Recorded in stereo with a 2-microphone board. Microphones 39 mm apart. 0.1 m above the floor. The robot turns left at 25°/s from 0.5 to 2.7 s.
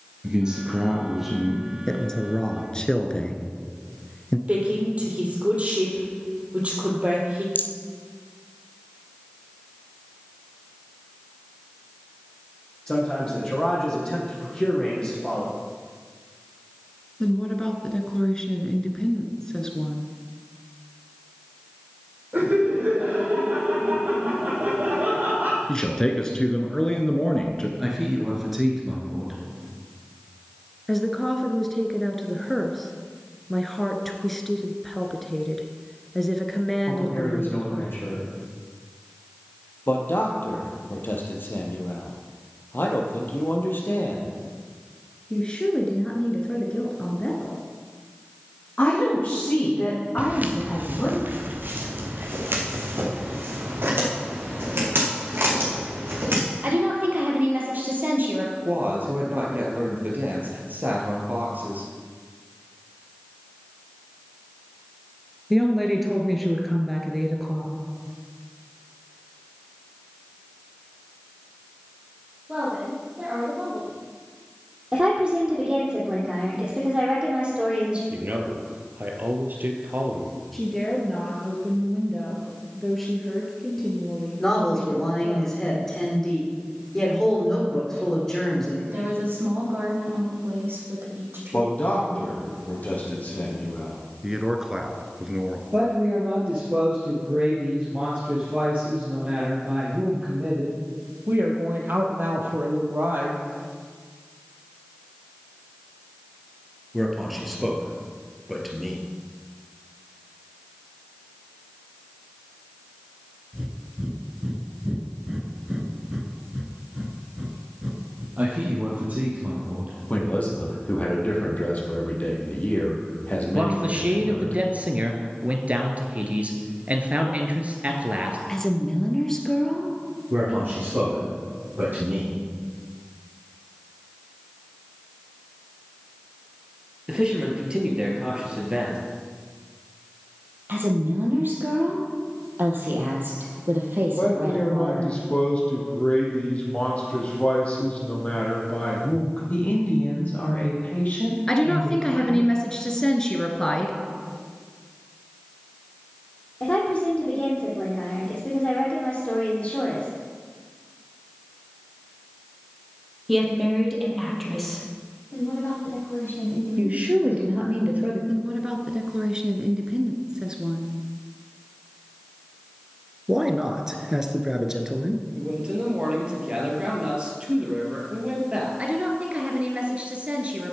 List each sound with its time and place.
0.2 s a man speaking: 145° right, 2 m; by 1.8 s 175° right, 2 m
1.9 s a man speaking: 10° left (ahead or behind), 1.2 m; by 4.4 s 20° left (ahead or behind), 1.2 m
4.5 s a woman speaking: 30° right (ahead or behind), 3 m
7.5 s a rattle: 55° left (ahead or behind), 0.7 m
12.9 s a man speaking: 30° left (ahead or behind), 3.5 m
17.2 s a woman speaking: 20° left (ahead or behind), 1.1 m
22.3 s laughter: 60° right (ahead or behind), 4 m
25.7 s a man speaking: 15° left (ahead or behind), 1.1 m
27.8 s a man speaking: 5° right (ahead or behind), 1.9 m
30.9 s a woman speaking: centre (ahead or behind), 1.2 m
36.9 s a man speaking: 75° left (ahead or behind), 4.5 m
39.9 s a man speaking: 65° left (ahead or behind), 2.5 m
45.3 s a woman speaking: 25° left (ahead or behind), 1.5 m
48.8 s a woman speaking: 45° left (ahead or behind), 5 m
50.2 s footsteps: 40° right (ahead or behind), 0.9 m; by 56.5 s 75° right (ahead or behind), 7 m
56.6 s a woman speaking: 50° right (ahead or behind), 3 m
58.6 s a woman speaking: 55° right (ahead or behind), 2.5 m
65.5 s a woman speaking: centre (ahead or behind), 1.5 m
72.5 s a woman speaking: 35° right (ahead or behind), 4 m
74.9 s a woman speaking: 20° right (ahead or behind), 3 m
78.1 s a man speaking: 55° right (ahead or behind), 2.0 m
80.5 s a woman speaking: 5° left (ahead or behind), 2 m
84.4 s a man speaking: 20° left (ahead or behind), 4.5 m
88.9 s a woman speaking: 70° right (ahead or behind), 4.5 m
91.5 s a man speaking: 45° left (ahead or behind), 5 m
94.2 s a man speaking: 15° right (ahead or behind), 1.1 m
95.7 s a man speaking: 35° right (ahead or behind), 2.5 m
101.3 s a woman speaking: 65° right (ahead or behind), 2.5 m
106.9 s a man speaking: centre (ahead or behind), 2.5 m
113.5 s breathing: 15° right (ahead or behind), 1.5 m
118.4 s a man speaking: 45° right (ahead or behind), 3 m
120.1 s a man speaking: 45° left (ahead or behind), 3 m
123.5 s a man speaking: 40° right (ahead or behind), 1.6 m
128.5 s a woman speaking: 10° left (ahead or behind), 1.9 m
130.3 s a man speaking: 60° right (ahead or behind), 5 m
137.1 s a man speaking: 25° right (ahead or behind), 2.5 m
140.7 s a woman speaking: 60° right (ahead or behind), 3 m
144.2 s a man speaking: 35° left (ahead or behind), 3.5 m
149.5 s a woman speaking: 45° left (ahead or behind), 3.5 m
151.5 s a woman speaking: 15° left (ahead or behind), 1.2 m
156.6 s a woman speaking: 30° left (ahead or behind), 3 m
163.3 s a woman speaking: 5° right (ahead or behind), 2.5 m
165.3 s a woman speaking: 70° left (ahead or behind), 5.5 m
166.8 s a woman speaking: 35° right (ahead or behind), 2 m
168.3 s a woman speaking: 20° right (ahead or behind), 1.1 m
173.3 s a man speaking: 15° right (ahead or behind), 1.2 m
175.3 s a man speaking: 30° right (ahead or behind), 3 m
178.8 s a woman speaking: 35° right (ahead or behind), 1.8 m